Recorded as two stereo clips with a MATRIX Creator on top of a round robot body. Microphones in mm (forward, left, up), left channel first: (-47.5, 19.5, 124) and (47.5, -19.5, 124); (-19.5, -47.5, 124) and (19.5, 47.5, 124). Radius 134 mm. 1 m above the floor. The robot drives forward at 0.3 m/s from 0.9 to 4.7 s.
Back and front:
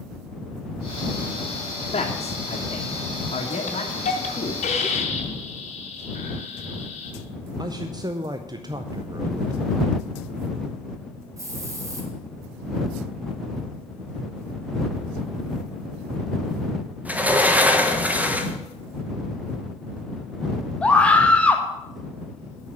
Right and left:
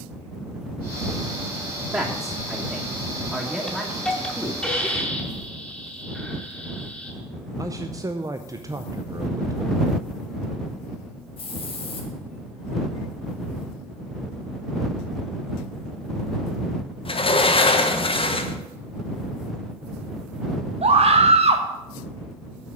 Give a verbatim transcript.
Fast, I think. Are you like cool? I should so like to talk to her a little.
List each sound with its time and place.
1.9 s a man speaking: 135° left, 1.3 m; by 4.6 s 155° left, 1.9 m
3.7 s a hiss: 160° left, 1.7 m; by 7.2 s 165° left, 2.0 m
7.6 s a man speaking: 20° left, 0.7 m
11.4 s a hiss: 85° right, 2 m
17.1 s a sliding door: 100° right, 1.3 m
20.8 s a scream: 80° left, 1.5 m